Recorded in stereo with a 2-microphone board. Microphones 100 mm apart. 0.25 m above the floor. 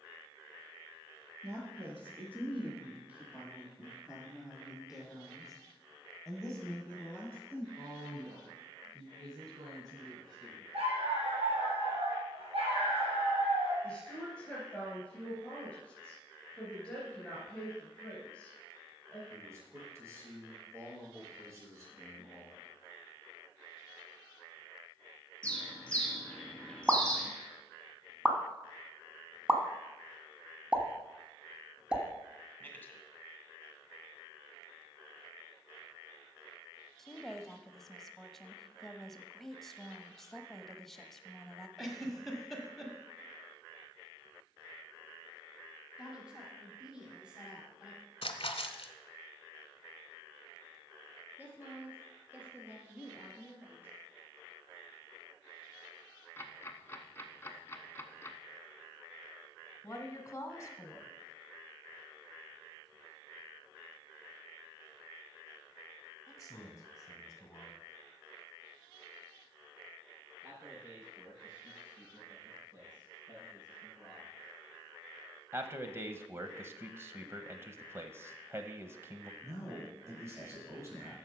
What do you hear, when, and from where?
1.4 s a woman speaking: 25° right (ahead or behind), 5 m; by 7.7 s 15° left (ahead or behind), 5.5 m
7.8 s a woman speaking: 40° right (ahead or behind), 3 m
10.7 s a dog barking: 85° right, 3.5 m
13.8 s a woman speaking: 10° left (ahead or behind), 3.5 m
19.3 s a man speaking: 30° right (ahead or behind), 5.5 m
25.4 s a bird: 5° left (ahead or behind), 3 m
26.9 s a pop: 10° right (ahead or behind), 1.5 m
32.6 s a man speaking: 20° left (ahead or behind), 1.9 m
37.0 s a woman speaking: 5° left (ahead or behind), 1.0 m
41.8 s a giggle: centre (ahead or behind), 1.7 m
46.0 s a woman speaking: 10° right (ahead or behind), 6 m
48.2 s a splash: 70° left (ahead or behind), 0.8 m
51.4 s a woman speaking: 20° right (ahead or behind), 4.5 m
56.4 s ticking: 25° left (ahead or behind), 0.9 m
59.8 s a woman speaking: 30° left (ahead or behind), 1.7 m
66.3 s a man speaking: 25° left (ahead or behind), 1.7 m
70.4 s a man speaking: 30° right (ahead or behind), 6 m
75.5 s a man speaking: 25° right (ahead or behind), 1.0 m
79.4 s a man speaking: 30° right (ahead or behind), 5.5 m